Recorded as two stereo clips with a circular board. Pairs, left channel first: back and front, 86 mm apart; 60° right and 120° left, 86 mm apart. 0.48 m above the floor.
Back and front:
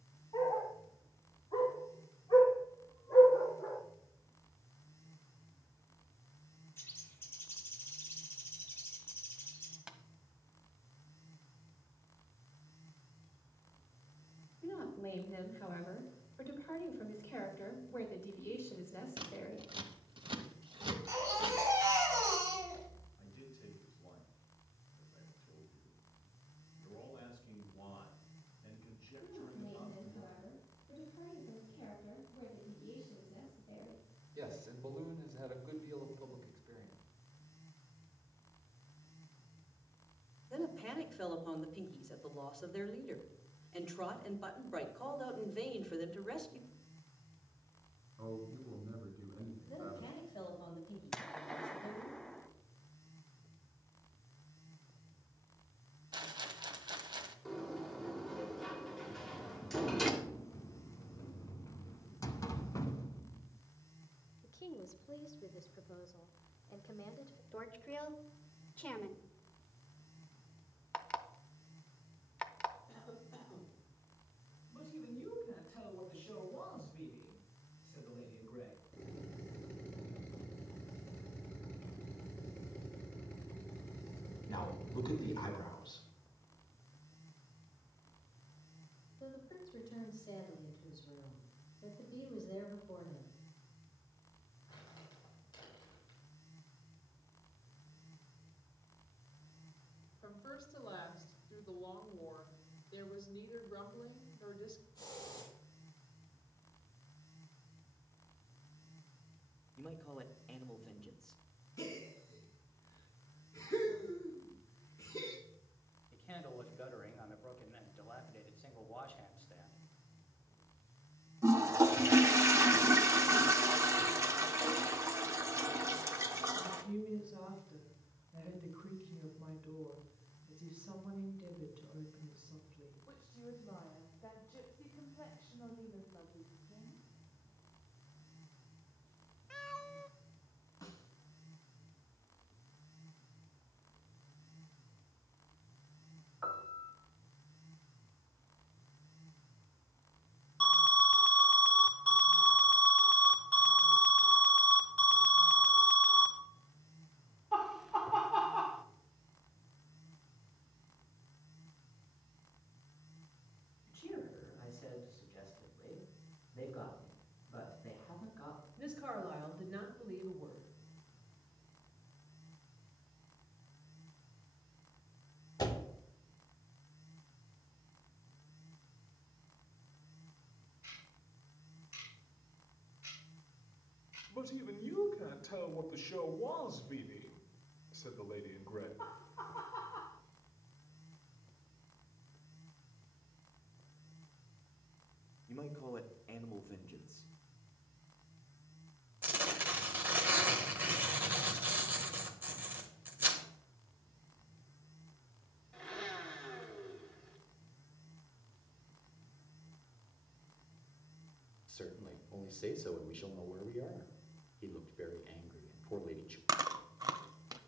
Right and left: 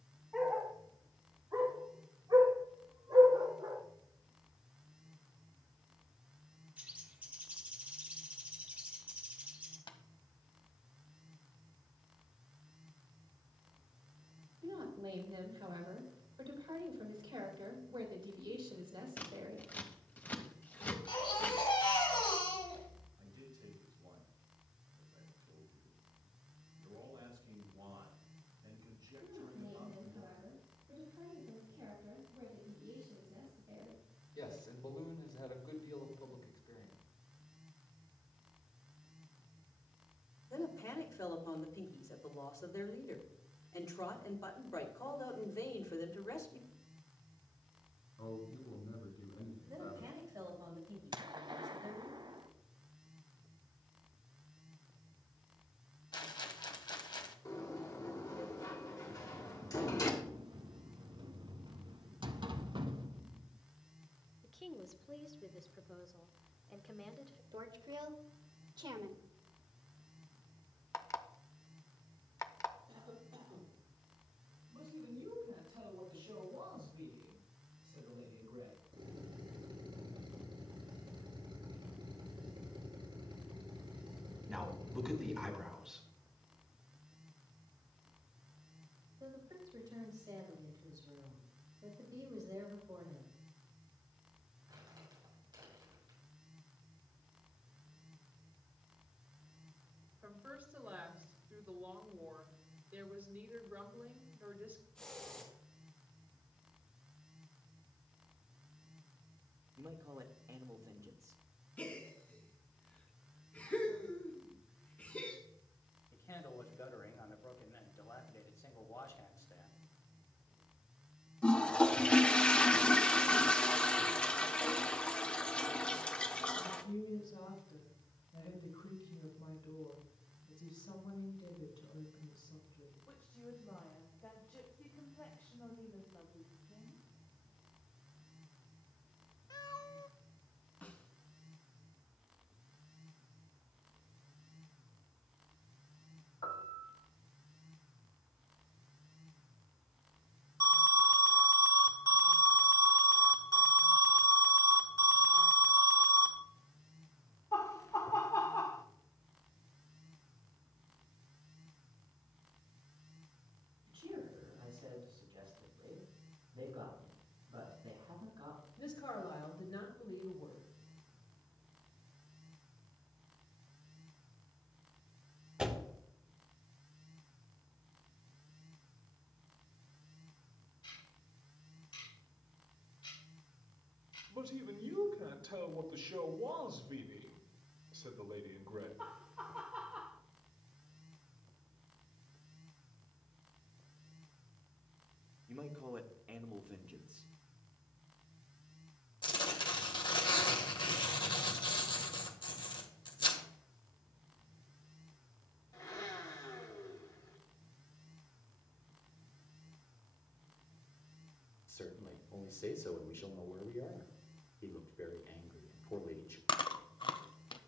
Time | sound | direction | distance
0.3 | a dog barking | 155° right | 3 m
6.8 | a bird | 170° left | 1.0 m
9.9 | tapping | 80° right | 1.1 m
14.6 | a woman speaking | 125° left | 3 m
19.2 | scissors | 10° left | 1.1 m
20.8 | a baby crying | 55° right | 6.5 m
23.2 | a man speaking | 145° left | 6.5 m
29.2 | a woman speaking | 165° left | 5.5 m
34.4 | a man speaking | 45° right | 3 m
40.5 | a woman speaking | 95° right | 2 m
48.2 | a man speaking | 45° right | 5 m
49.7 | a woman speaking | 160° left | 4 m
51.1 | a gunshot | 100° left | 0.6 m
56.1 | a rattle | 30° right | 1.1 m
57.5 | a sliding door | 95° right | 1.9 m
59.1 | a sliding door | 130° left | 0.8 m
64.4 | a woman speaking | 150° right | 0.9 m
67.5 | a woman speaking | 110° left | 1.3 m
70.9 | an alarm clock | 105° right | 0.7 m
72.9 | a cough | 115° left | 5.5 m
74.7 | a man speaking | 110° left | 6.5 m
78.9 | a drill | 115° left | 5.5 m
84.5 | a man speaking | 160° right | 3.5 m
89.2 | a woman speaking | 155° left | 3.5 m
94.7 | crumpling | 150° left | 6.5 m
100.2 | a woman speaking | 175° right | 2.5 m
105.0 | a hiss | 140° right | 4 m
109.8 | a man speaking | 100° left | 1.3 m
111.8 | a gasp | 130° right | 3.5 m
116.1 | a man speaking | 110° right | 2 m
121.4 | a toilet flushing | 5° left | 1.0 m
126.5 | a woman speaking | 75° right | 4.5 m
133.1 | a woman speaking | 120° right | 2 m
139.5 | a cat meowing | 100° right | 0.6 m
140.8 | a snare drum | 130° right | 1.3 m
146.4 | a piano | 80° right | 2.5 m
150.6 | an alarm | 110° left | 1.7 m
157.5 | laughter | 80° right | 0.9 m
163.9 | a man speaking | 125° left | 6 m
168.8 | a woman speaking | 75° right | 4 m
175.6 | a door slam | 165° right | 1.3 m
180.8 | ticking | 60° right | 7 m
184.3 | a man speaking | 135° left | 1.8 m
189.0 | laughter | 170° right | 0.8 m
195.5 | a man speaking | 175° left | 1.1 m
199.2 | tearing paper | 65° right | 1.4 m
205.7 | a blender | 100° right | 2.5 m
211.7 | a man speaking | 110° right | 1.9 m
216.5 | chewing | 45° right | 0.7 m